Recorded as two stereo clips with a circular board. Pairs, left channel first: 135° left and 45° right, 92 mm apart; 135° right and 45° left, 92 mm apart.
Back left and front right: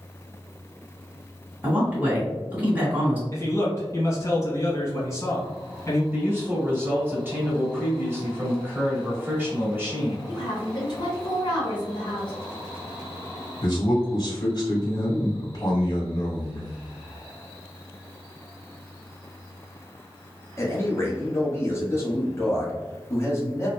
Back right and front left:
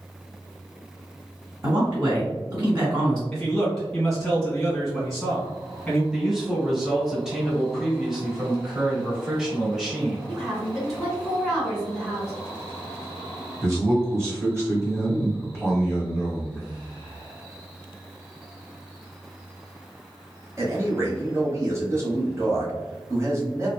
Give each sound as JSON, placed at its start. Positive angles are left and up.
{"t": 1.6, "sound": "a man speaking", "azimuth_deg": 20, "distance_m": 1.4}
{"t": 3.3, "sound": "a man speaking", "azimuth_deg": 145, "distance_m": 1.7}
{"t": 6.1, "sound": "a man speaking", "azimuth_deg": -35, "distance_m": 1.1}
{"t": 10.3, "sound": "a woman speaking", "azimuth_deg": 135, "distance_m": 1.7}
{"t": 13.6, "sound": "a man speaking", "azimuth_deg": 100, "distance_m": 1.9}
{"t": 20.6, "sound": "a man speaking", "azimuth_deg": 85, "distance_m": 1.2}